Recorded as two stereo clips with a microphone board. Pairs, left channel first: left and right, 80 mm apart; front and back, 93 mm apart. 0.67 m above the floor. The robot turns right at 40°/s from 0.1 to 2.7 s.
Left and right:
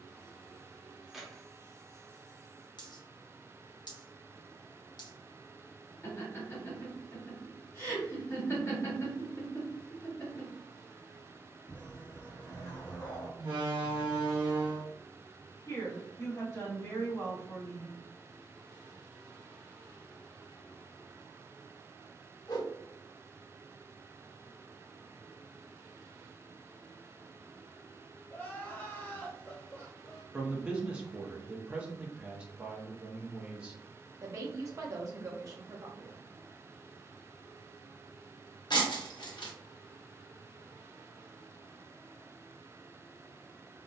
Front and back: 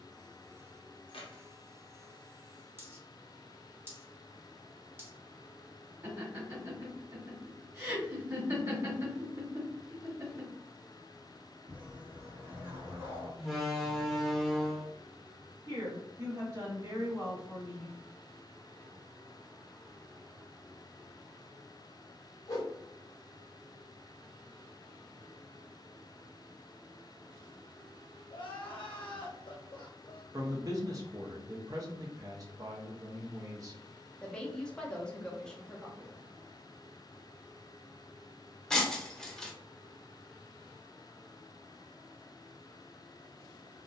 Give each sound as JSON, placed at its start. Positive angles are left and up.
{"t": 1.1, "sound": "keys jangling", "azimuth_deg": -5, "distance_m": 0.5}
{"t": 2.8, "sound": "a dropped coin", "azimuth_deg": 115, "distance_m": 0.7}
{"t": 6.0, "sound": "laughter", "azimuth_deg": 130, "distance_m": 1.9}
{"t": 11.7, "sound": "a whoosh", "azimuth_deg": 120, "distance_m": 1.2}
{"t": 13.4, "sound": "a door slam", "azimuth_deg": -90, "distance_m": 0.8}
{"t": 15.7, "sound": "a woman speaking", "azimuth_deg": 135, "distance_m": 1.7}
{"t": 22.5, "sound": "a whoosh", "azimuth_deg": 55, "distance_m": 0.5}
{"t": 28.3, "sound": "crying", "azimuth_deg": 25, "distance_m": 0.6}
{"t": 30.3, "sound": "a man speaking", "azimuth_deg": -155, "distance_m": 0.6}
{"t": 34.2, "sound": "a woman speaking", "azimuth_deg": -75, "distance_m": 0.7}
{"t": 38.7, "sound": "breaking glass", "azimuth_deg": 85, "distance_m": 0.6}